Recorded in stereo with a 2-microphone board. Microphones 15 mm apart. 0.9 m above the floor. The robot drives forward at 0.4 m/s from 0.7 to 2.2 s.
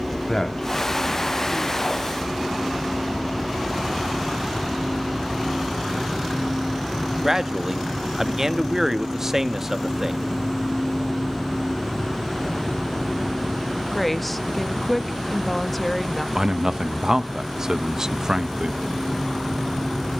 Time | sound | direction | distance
0.3 | a man speaking | 25° left (ahead or behind) | 1.9 m
7.2 | a man speaking | 25° right (ahead or behind) | 1.0 m
13.9 | a woman speaking | 5° left (ahead or behind) | 1.0 m
16.4 | a man speaking | 35° right (ahead or behind) | 0.6 m